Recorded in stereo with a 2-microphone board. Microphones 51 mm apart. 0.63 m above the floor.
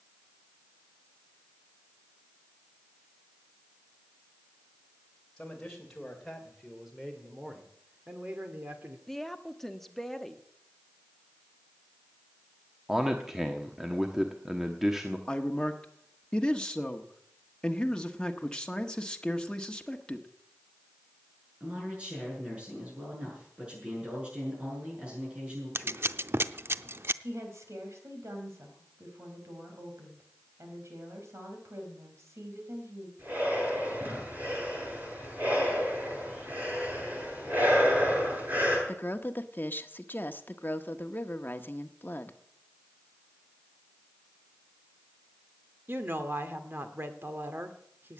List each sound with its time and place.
5.4 s a man speaking: 10° left (ahead or behind), 3 m; by 9.0 s 40° right (ahead or behind), 1.9 m
9.1 s a woman speaking: 5° left (ahead or behind), 1.1 m
12.9 s a man speaking: 10° right (ahead or behind), 1.2 m
15.3 s a man speaking: 20° left (ahead or behind), 1.4 m
21.6 s a man speaking: 25° right (ahead or behind), 7.5 m
25.8 s scissors: 55° right (ahead or behind), 0.5 m
27.2 s a woman speaking: 70° right (ahead or behind), 4 m
33.2 s breathing: 40° right (ahead or behind), 9.5 m
38.9 s a woman speaking: 45° left (ahead or behind), 1.0 m
45.9 s a woman speaking: 45° right (ahead or behind), 1.7 m